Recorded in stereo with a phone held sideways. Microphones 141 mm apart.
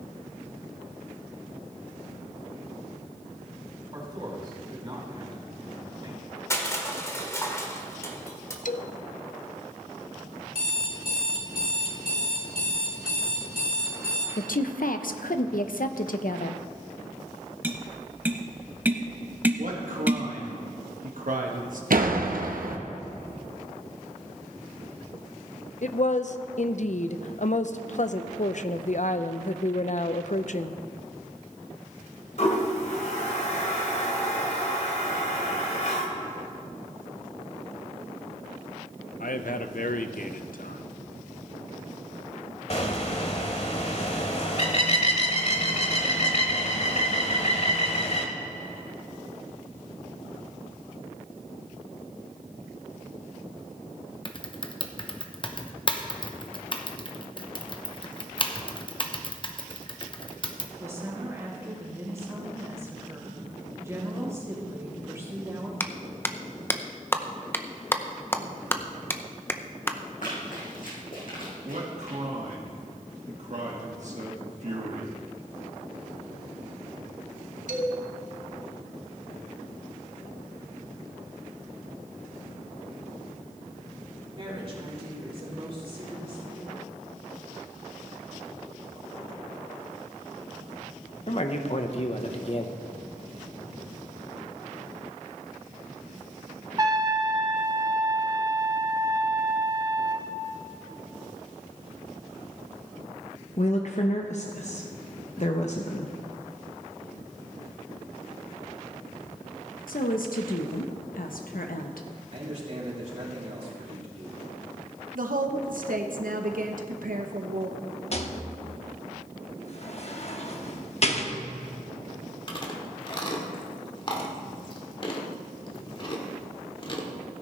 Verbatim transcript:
Arcturus did not have The two facts couldn't be accepted together. What crime? He cried in stone. It was, indeed, a most pleasant portion of the island that we were now approaching. I have had a variegated time. The summer after the Midsummer Massacre, General Sibley pursued our What crime? He cried with sudden fury. Marriage idea is the most serious thing. From our new point of view, I looked again. We looked for nervousness. There was none. So is to do? Asked her aunt. I understand that there's nothing else for you to do. The whole states now began to prepare for war.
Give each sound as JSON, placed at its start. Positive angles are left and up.
{"t": 3.9, "sound": "a man speaking", "side_deg": -30, "distance_m": 5.0}
{"t": 6.5, "sound": "crushing", "side_deg": 20, "distance_m": 1.4}
{"t": 8.7, "sound": "a man speaking", "side_deg": 70, "distance_m": 0.6}
{"t": 10.6, "sound": "an alarm clock", "side_deg": -45, "distance_m": 2.5}
{"t": 14.4, "sound": "a woman speaking", "side_deg": 75, "distance_m": 0.7}
{"t": 17.6, "sound": "tapping", "side_deg": -15, "distance_m": 1.0}
{"t": 19.6, "sound": "a man speaking", "side_deg": -70, "distance_m": 1.1}
{"t": 21.9, "sound": "a door slam", "side_deg": -85, "distance_m": 0.9}
{"t": 25.8, "sound": "a woman speaking", "side_deg": 60, "distance_m": 0.6}
{"t": 32.4, "sound": "a toilet flushing", "side_deg": 55, "distance_m": 2.0}
{"t": 39.2, "sound": "a man speaking", "side_deg": 75, "distance_m": 0.6}
{"t": 42.7, "sound": "a bird", "side_deg": 50, "distance_m": 1.2}
{"t": 54.2, "sound": "typing on a keyboard", "side_deg": 35, "distance_m": 0.8}
{"t": 60.8, "sound": "a woman speaking", "side_deg": -20, "distance_m": 2.5}
{"t": 65.8, "sound": "a clap", "side_deg": 15, "distance_m": 0.6}
{"t": 70.2, "sound": "running footsteps", "side_deg": 65, "distance_m": 4.5}
{"t": 71.7, "sound": "a man speaking", "side_deg": -55, "distance_m": 1.8}
{"t": 77.7, "sound": "a man speaking", "side_deg": -65, "distance_m": 2.5}
{"t": 84.3, "sound": "a woman speaking", "side_deg": -30, "distance_m": 4.5}
{"t": 91.3, "sound": "a man speaking", "side_deg": 45, "distance_m": 1.0}
{"t": 96.8, "sound": "a trumpet", "side_deg": -25, "distance_m": 0.8}
{"t": 103.6, "sound": "a woman speaking", "side_deg": 55, "distance_m": 0.7}
{"t": 109.9, "sound": "a woman speaking", "side_deg": 80, "distance_m": 0.8}
{"t": 112.3, "sound": "a man speaking", "side_deg": -50, "distance_m": 3.5}
{"t": 115.2, "sound": "a woman speaking", "side_deg": -75, "distance_m": 0.9}
{"t": 118.1, "sound": "a rattle", "side_deg": 50, "distance_m": 0.9}
{"t": 122.5, "sound": "chewing", "side_deg": 35, "distance_m": 1.6}